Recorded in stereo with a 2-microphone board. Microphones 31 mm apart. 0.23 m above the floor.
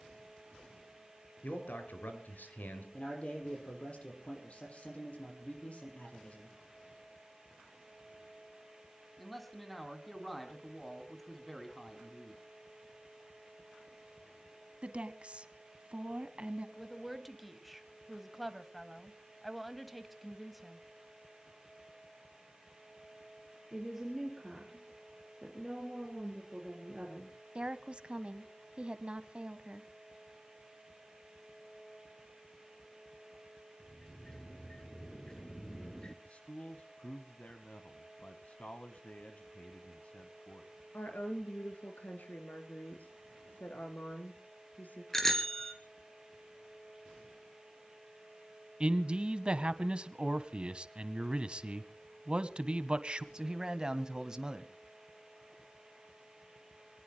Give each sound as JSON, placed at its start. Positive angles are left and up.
{"t": 1.4, "sound": "a man speaking", "side_deg": 70, "distance_m": 4.5}
{"t": 2.9, "sound": "a man speaking", "side_deg": 45, "distance_m": 6.0}
{"t": 9.2, "sound": "a man speaking", "side_deg": 0, "distance_m": 2.5}
{"t": 14.8, "sound": "a woman speaking", "side_deg": -40, "distance_m": 2.0}
{"t": 16.8, "sound": "a woman speaking", "side_deg": 0, "distance_m": 1.4}
{"t": 23.7, "sound": "a woman speaking", "side_deg": -10, "distance_m": 4.5}
{"t": 27.6, "sound": "a woman speaking", "side_deg": -30, "distance_m": 1.2}
{"t": 33.8, "sound": "a sliding door", "side_deg": 25, "distance_m": 1.6}
{"t": 36.2, "sound": "a man speaking", "side_deg": 45, "distance_m": 1.4}
{"t": 40.9, "sound": "a woman speaking", "side_deg": 60, "distance_m": 3.5}
{"t": 45.1, "sound": "a bicycle bell", "side_deg": 10, "distance_m": 3.0}
{"t": 48.8, "sound": "a man speaking", "side_deg": -30, "distance_m": 1.3}
{"t": 53.3, "sound": "a man speaking", "side_deg": -20, "distance_m": 1.2}